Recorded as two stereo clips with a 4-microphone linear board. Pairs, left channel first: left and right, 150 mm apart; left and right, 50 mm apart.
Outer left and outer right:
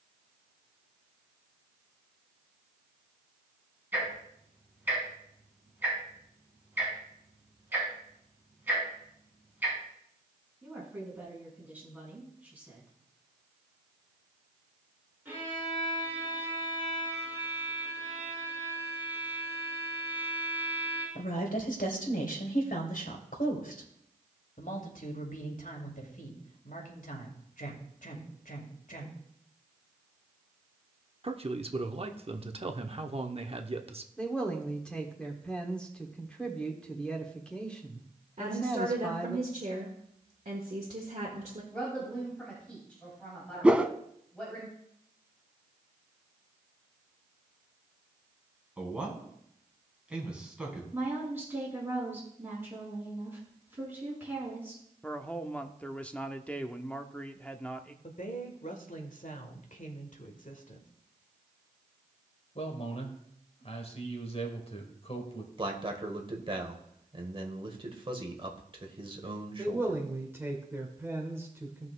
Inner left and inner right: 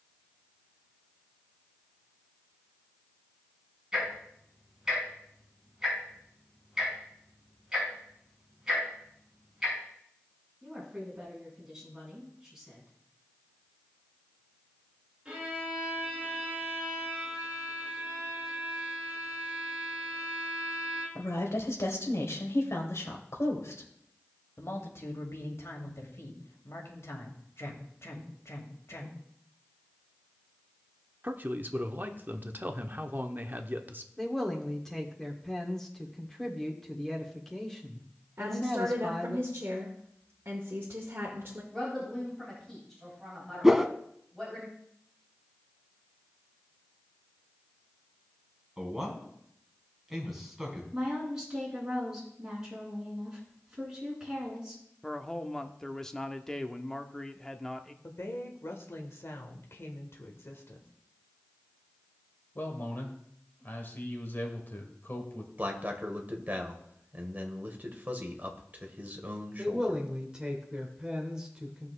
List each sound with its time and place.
3.9 s ticking: 15° right (ahead or behind), 4.5 m
10.6 s a woman speaking: 10° right (ahead or behind), 4.5 m
15.2 s a violin: 15° right (ahead or behind), 6.5 m
21.1 s a woman speaking: 65° left (ahead or behind), 2.0 m
24.6 s a man speaking: 65° left (ahead or behind), 2.5 m
31.2 s a man speaking: 40° right (ahead or behind), 0.8 m
34.2 s a man speaking: 5° left (ahead or behind), 1.5 m
38.4 s a woman speaking: 50° right (ahead or behind), 1.6 m
41.7 s a woman speaking: 10° left (ahead or behind), 3.5 m
43.6 s a whoosh: 10° right (ahead or behind), 0.7 m
48.8 s a man speaking: 5° right (ahead or behind), 3.5 m
50.9 s a woman speaking: 15° right (ahead or behind), 6.5 m
55.0 s a man speaking: 10° left (ahead or behind), 0.7 m
58.0 s a woman speaking: 60° left (ahead or behind), 1.4 m
62.5 s a man speaking: 45° left (ahead or behind), 2 m
65.6 s a man speaking: 35° right (ahead or behind), 1.6 m
69.6 s a man speaking: 15° right (ahead or behind), 1.3 m